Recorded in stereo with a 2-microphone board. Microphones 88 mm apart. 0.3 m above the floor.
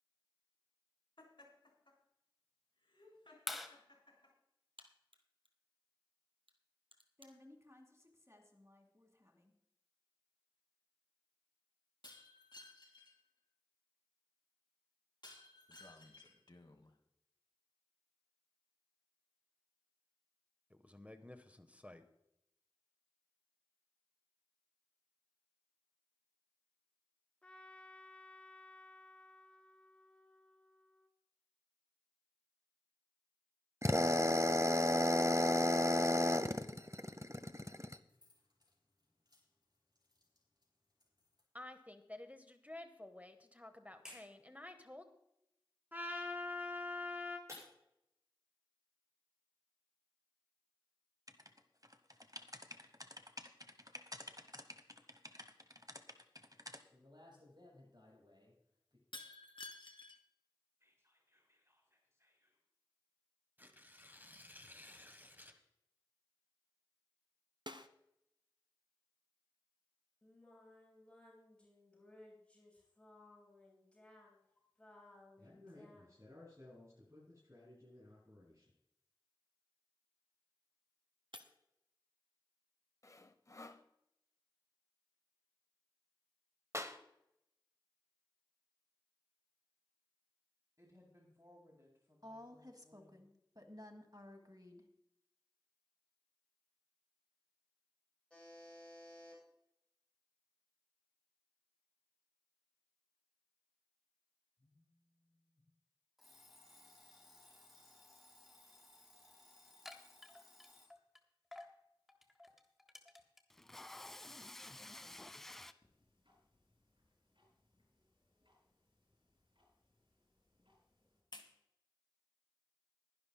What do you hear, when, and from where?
1.2 s laughter: 65° left (ahead or behind), 3.5 m; by 4.3 s 70° left (ahead or behind), 5 m
3.5 s a clap: centre (ahead or behind), 1.1 m
4.8 s a crack: 80° right, 1.6 m
7.2 s a woman speaking: 35° right (ahead or behind), 2.5 m
12.0 s breaking glass: 60° left (ahead or behind), 4 m
15.7 s a man speaking: 55° left (ahead or behind), 1.6 m
20.7 s a man speaking: 15° right (ahead or behind), 0.9 m
27.4 s a trumpet: 10° left (ahead or behind), 0.9 m
33.8 s a drill: 35° right (ahead or behind), 0.6 m
38.1 s keys jangling: 55° right (ahead or behind), 4 m
41.5 s a woman speaking: 15° right (ahead or behind), 1.0 m
44.0 s a clap: 10° right (ahead or behind), 5.5 m
45.9 s a trumpet: 20° right (ahead or behind), 1.4 m
47.5 s breaking glass: 35° right (ahead or behind), 8.5 m
51.3 s writing: 45° right (ahead or behind), 0.9 m
56.9 s a man speaking: 55° right (ahead or behind), 8 m
59.1 s breaking glass: 70° left (ahead or behind), 1.2 m
60.8 s whispering: 30° right (ahead or behind), 6 m
63.6 s tearing paper: 20° right (ahead or behind), 1.1 m
67.7 s a snare drum: 60° right (ahead or behind), 0.7 m
70.2 s singing: 10° left (ahead or behind), 6.5 m
75.4 s a man speaking: 40° right (ahead or behind), 7.5 m
81.3 s breaking glass: 70° right (ahead or behind), 1.0 m
83.0 s sawing: 35° left (ahead or behind), 0.7 m
86.7 s a clap: 35° right (ahead or behind), 0.8 m
90.8 s a woman speaking: 40° right (ahead or behind), 2 m
92.2 s a woman speaking: 45° right (ahead or behind), 1.8 m
98.3 s a buzzer: 15° left (ahead or behind), 8.5 m
104.6 s a phone buzzing: 75° left (ahead or behind), 3.5 m
106.2 s an alarm clock: 5° right (ahead or behind), 5.5 m
109.8 s a chime: 5° right (ahead or behind), 1.5 m
113.5 s tape being pulled: 5° left (ahead or behind), 0.5 m
115.8 s ticking: 75° right (ahead or behind), 7 m
121.3 s a clap: 55° left (ahead or behind), 1.4 m